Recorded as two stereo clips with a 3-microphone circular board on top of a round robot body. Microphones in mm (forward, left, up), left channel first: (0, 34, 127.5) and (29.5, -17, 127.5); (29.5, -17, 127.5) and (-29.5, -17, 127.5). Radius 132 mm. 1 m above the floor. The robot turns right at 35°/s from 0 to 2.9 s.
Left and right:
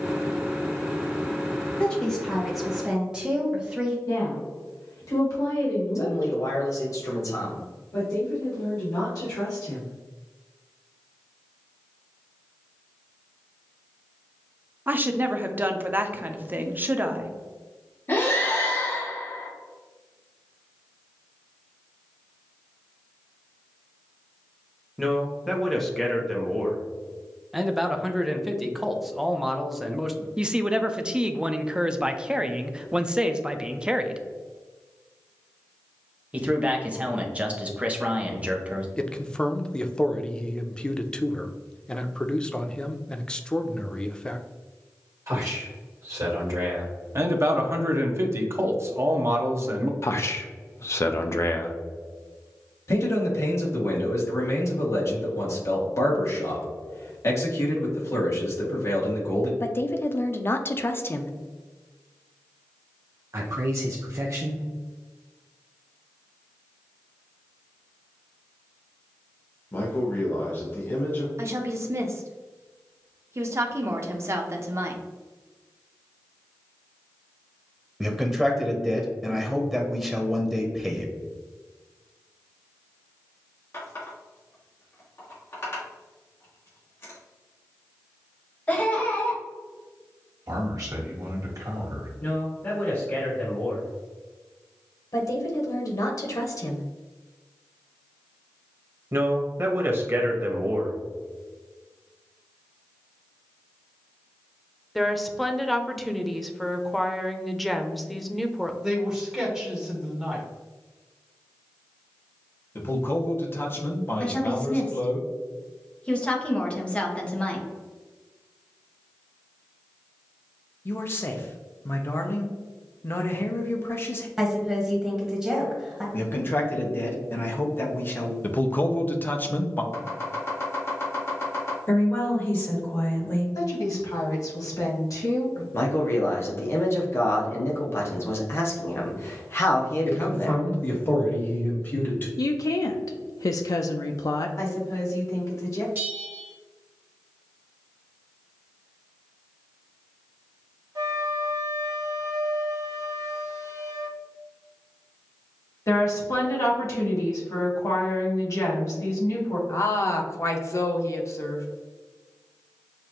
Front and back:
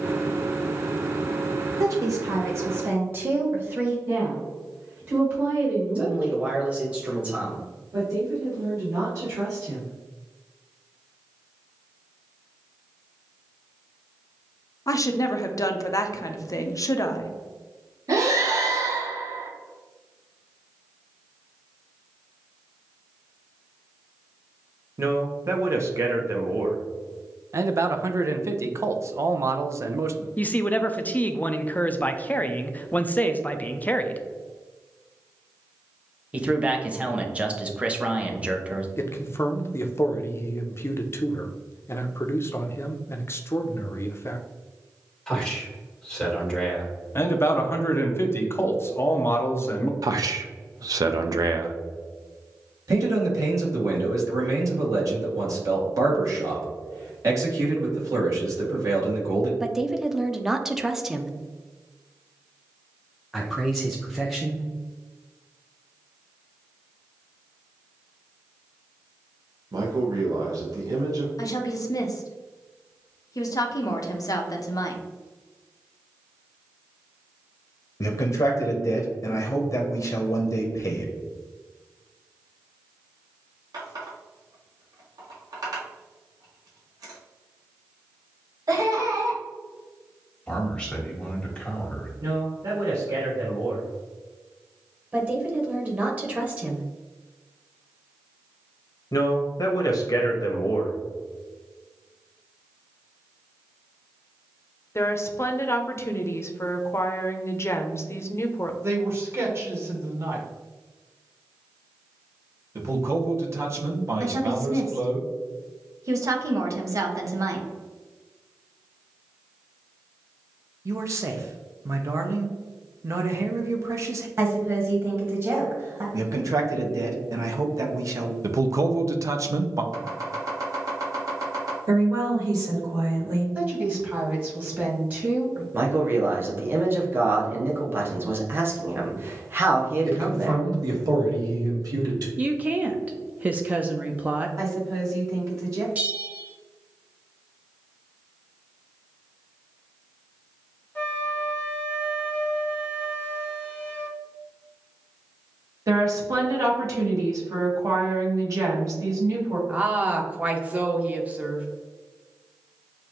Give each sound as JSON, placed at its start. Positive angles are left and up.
{"t": 1.8, "sound": "a woman speaking", "azimuth_deg": -170, "distance_m": 0.9}
{"t": 4.1, "sound": "a woman speaking", "azimuth_deg": 125, "distance_m": 1.6}
{"t": 6.0, "sound": "a man speaking", "azimuth_deg": 110, "distance_m": 1.3}
{"t": 7.9, "sound": "a woman speaking", "azimuth_deg": 135, "distance_m": 1.8}
{"t": 14.9, "sound": "a woman speaking", "azimuth_deg": -5, "distance_m": 0.7}
{"t": 18.1, "sound": "breathing", "azimuth_deg": 170, "distance_m": 1.1}
{"t": 25.0, "sound": "a man speaking", "azimuth_deg": -150, "distance_m": 1.1}
{"t": 27.5, "sound": "a man speaking", "azimuth_deg": -145, "distance_m": 0.6}
{"t": 30.4, "sound": "a man speaking", "azimuth_deg": -5, "distance_m": 0.6}
{"t": 36.3, "sound": "a man speaking", "azimuth_deg": -120, "distance_m": 1.0}
{"t": 39.0, "sound": "a man speaking", "azimuth_deg": 45, "distance_m": 0.5}
{"t": 45.3, "sound": "a man speaking", "azimuth_deg": -80, "distance_m": 1.9}
{"t": 47.1, "sound": "a man speaking", "azimuth_deg": -35, "distance_m": 0.9}
{"t": 50.0, "sound": "a man speaking", "azimuth_deg": 160, "distance_m": 0.6}
{"t": 52.9, "sound": "a man speaking", "azimuth_deg": 155, "distance_m": 1.9}
{"t": 59.6, "sound": "a woman speaking", "azimuth_deg": 95, "distance_m": 0.7}
{"t": 63.3, "sound": "a man speaking", "azimuth_deg": -90, "distance_m": 0.6}
{"t": 69.7, "sound": "a man speaking", "azimuth_deg": 175, "distance_m": 1.0}
{"t": 71.4, "sound": "a woman speaking", "azimuth_deg": -20, "distance_m": 0.8}
{"t": 78.0, "sound": "a man speaking", "azimuth_deg": 20, "distance_m": 0.8}
{"t": 83.7, "sound": "a running tap", "azimuth_deg": 165, "distance_m": 1.7}
{"t": 88.7, "sound": "laughter", "azimuth_deg": -175, "distance_m": 1.9}
{"t": 90.5, "sound": "a man speaking", "azimuth_deg": -75, "distance_m": 1.9}
{"t": 92.2, "sound": "a man speaking", "azimuth_deg": 170, "distance_m": 1.9}
{"t": 95.1, "sound": "a woman speaking", "azimuth_deg": 115, "distance_m": 1.4}
{"t": 99.1, "sound": "a man speaking", "azimuth_deg": -10, "distance_m": 1.2}
{"t": 105.0, "sound": "a woman speaking", "azimuth_deg": 30, "distance_m": 0.7}
{"t": 108.8, "sound": "a man speaking", "azimuth_deg": -140, "distance_m": 1.3}
{"t": 112.8, "sound": "a man speaking", "azimuth_deg": 155, "distance_m": 1.2}
{"t": 114.2, "sound": "a woman speaking", "azimuth_deg": -170, "distance_m": 1.1}
{"t": 120.8, "sound": "a man speaking", "azimuth_deg": 160, "distance_m": 0.7}
{"t": 124.4, "sound": "a woman speaking", "azimuth_deg": -140, "distance_m": 1.5}
{"t": 126.1, "sound": "a man speaking", "azimuth_deg": 165, "distance_m": 1.1}
{"t": 128.4, "sound": "a man speaking", "azimuth_deg": 175, "distance_m": 0.8}
{"t": 129.9, "sound": "chopping", "azimuth_deg": 160, "distance_m": 2.0}
{"t": 131.9, "sound": "a woman speaking", "azimuth_deg": 170, "distance_m": 2.0}
{"t": 133.6, "sound": "a woman speaking", "azimuth_deg": 125, "distance_m": 2.0}
{"t": 135.7, "sound": "a man speaking", "azimuth_deg": 140, "distance_m": 1.1}
{"t": 140.0, "sound": "a man speaking", "azimuth_deg": 175, "distance_m": 1.6}
{"t": 142.4, "sound": "a woman speaking", "azimuth_deg": 115, "distance_m": 0.5}
{"t": 144.6, "sound": "a woman speaking", "azimuth_deg": 150, "distance_m": 1.9}
{"t": 145.9, "sound": "a bell", "azimuth_deg": -115, "distance_m": 0.5}
{"t": 150.9, "sound": "a flute", "azimuth_deg": -65, "distance_m": 1.3}
{"t": 155.9, "sound": "a woman speaking", "azimuth_deg": 150, "distance_m": 1.7}
{"t": 159.7, "sound": "a woman speaking", "azimuth_deg": 120, "distance_m": 1.0}